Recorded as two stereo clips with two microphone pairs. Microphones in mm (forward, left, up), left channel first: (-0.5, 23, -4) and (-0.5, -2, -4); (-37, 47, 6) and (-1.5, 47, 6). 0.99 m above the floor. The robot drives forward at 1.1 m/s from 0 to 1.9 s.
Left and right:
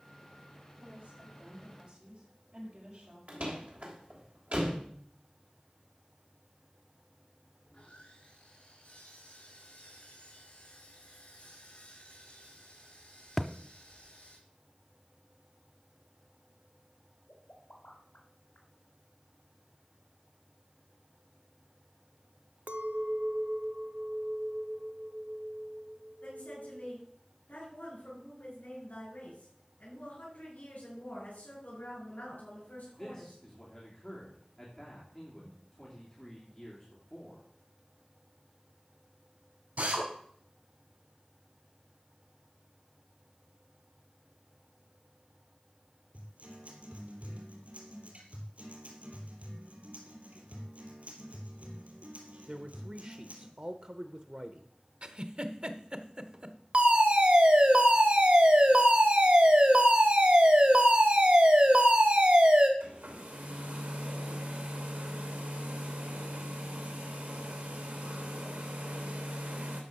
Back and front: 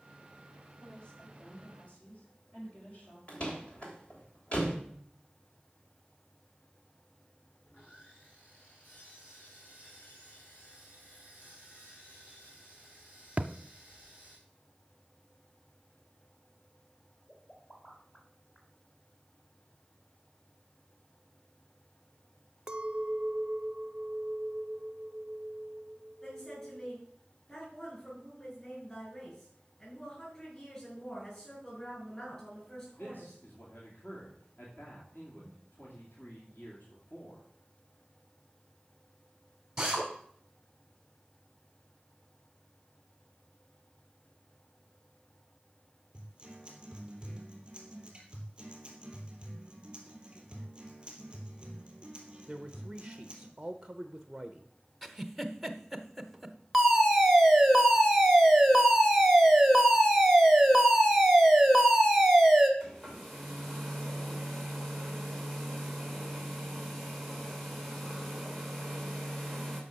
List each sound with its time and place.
0.8 s a woman speaking: 115° right, 4.5 m; by 3.2 s 125° right, 5.5 m
3.3 s a door slam: 125° right, 3 m
7.7 s sawing: 145° left, 7.5 m
13.4 s a thud: 5° left, 0.6 m
17.3 s a pop: 120° left, 3.5 m
22.7 s a clink: 70° right, 0.6 m
26.2 s a woman speaking: 115° left, 5.5 m
33.0 s a man speaking: 160° left, 2.5 m
39.8 s a drill: 80° right, 4.5 m
46.1 s a guitar: 65° right, 3 m
52.5 s a man speaking: 80° right, 0.7 m
55.0 s a giggle: 95° right, 1.0 m
56.7 s a fire alarm: 95° right, 1.9 m
62.8 s a hair dryer: 95° right, 3 m